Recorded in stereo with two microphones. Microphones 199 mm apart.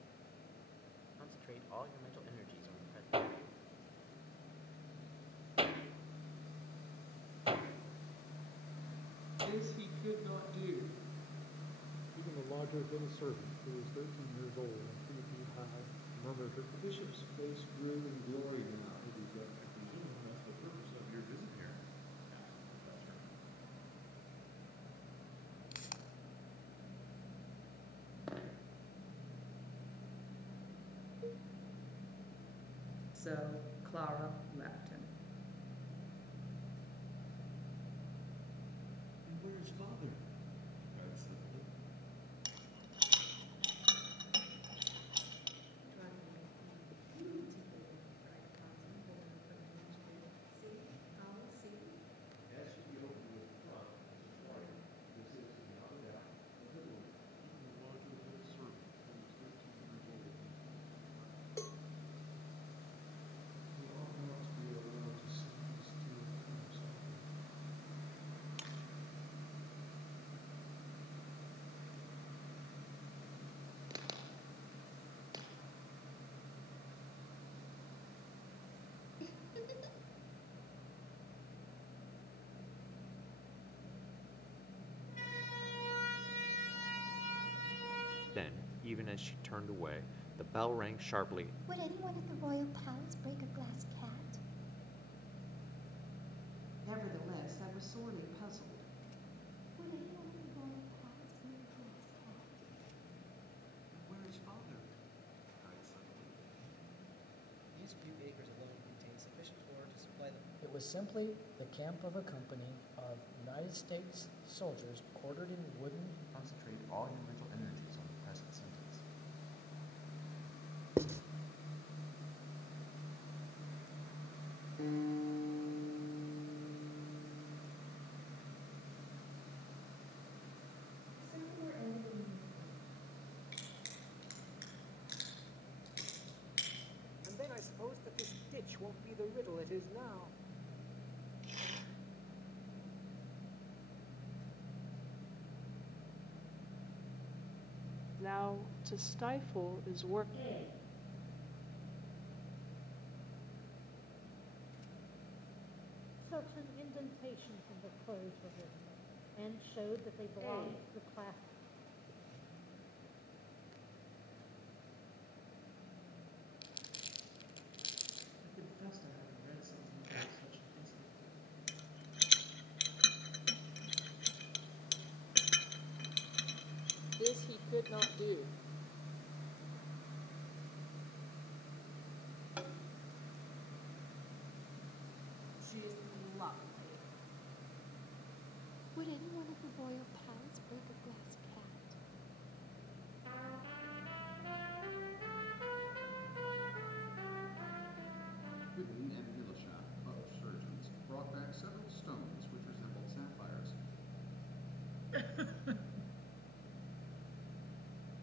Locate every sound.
1.2 s a man speaking: 5° left (ahead or behind), 2 m
3.1 s hammering: 30° right (ahead or behind), 2.0 m
9.4 s a woman speaking: 65° right (ahead or behind), 4.5 m
12.2 s a man speaking: 20° left (ahead or behind), 1.4 m
16.7 s a man speaking: 30° left (ahead or behind), 5 m
19.6 s a man speaking: 85° right, 6 m
25.7 s a pop: 40° left (ahead or behind), 1.3 m
28.3 s a dropped coin: centre (ahead or behind), 3 m
31.2 s a cowbell: 30° right (ahead or behind), 1.0 m
33.1 s a woman speaking: 5° right (ahead or behind), 5 m
39.3 s a man speaking: 40° right (ahead or behind), 4.5 m
42.5 s a rattle: 20° right (ahead or behind), 2.0 m
45.8 s a woman speaking: 60° right (ahead or behind), 7 m
52.5 s a man speaking: 65° left (ahead or behind), 8.5 m
57.4 s a man speaking: 25° right (ahead or behind), 3.5 m
61.6 s a cowbell: 15° left (ahead or behind), 1.1 m
63.7 s a man speaking: 25° right (ahead or behind), 8 m
68.6 s a ringtone: 35° right (ahead or behind), 5.5 m
73.9 s a crack: 20° right (ahead or behind), 3.5 m
79.2 s a giggle: 55° left (ahead or behind), 2 m
85.1 s a siren: 40° left (ahead or behind), 7 m; by 88.2 s 35° left (ahead or behind), 9 m
88.3 s a man speaking: centre (ahead or behind), 0.8 m
91.7 s a woman speaking: 20° right (ahead or behind), 2 m
96.8 s a woman speaking: 20° right (ahead or behind), 5 m
99.8 s a woman speaking: 15° right (ahead or behind), 4 m
103.9 s a man speaking: centre (ahead or behind), 5 m
107.8 s a man speaking: 60° right (ahead or behind), 2 m
110.6 s a man speaking: 20° left (ahead or behind), 1.8 m
116.3 s a man speaking: 15° left (ahead or behind), 3 m
121.0 s writing: 10° right (ahead or behind), 0.6 m
124.8 s a guitar: 60° left (ahead or behind), 5.5 m
131.2 s a woman speaking: 60° right (ahead or behind), 7 m
133.5 s crushing: 50° left (ahead or behind), 7.5 m
137.2 s a man speaking: 10° right (ahead or behind), 1.3 m
141.4 s tearing paper: 35° right (ahead or behind), 1.5 m
148.2 s a woman speaking: 5° right (ahead or behind), 0.8 m
150.3 s a woman speaking: 80° left, 10 m
156.2 s a man speaking: 10° left (ahead or behind), 1.3 m
160.4 s a woman speaking: 15° left (ahead or behind), 6.5 m
166.6 s crumpling: 25° left (ahead or behind), 2.5 m
168.4 s a woman speaking: 45° right (ahead or behind), 6.5 m
170.0 s tape being pulled: 70° right (ahead or behind), 2.5 m
171.7 s a rattle: 65° left (ahead or behind), 1.0 m
177.2 s a woman speaking: 20° left (ahead or behind), 1.0 m
182.6 s tapping: 10° right (ahead or behind), 2.5 m
185.6 s a woman speaking: 15° right (ahead or behind), 3.5 m
189.0 s a woman speaking: 20° left (ahead or behind), 0.8 m
193.2 s a trumpet: 25° right (ahead or behind), 4 m
198.8 s a man speaking: 25° left (ahead or behind), 5 m
205.1 s a giggle: 80° right, 1.3 m